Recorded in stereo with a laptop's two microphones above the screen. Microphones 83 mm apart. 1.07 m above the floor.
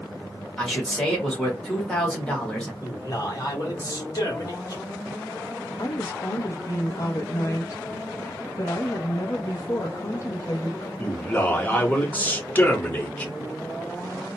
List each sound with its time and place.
0.6 s a man speaking: 10° left (ahead or behind), 1.2 m
2.8 s a man speaking: 45° left (ahead or behind), 1.2 m
5.8 s a woman speaking: 40° left (ahead or behind), 0.7 m
11.0 s a man speaking: 20° left (ahead or behind), 1.0 m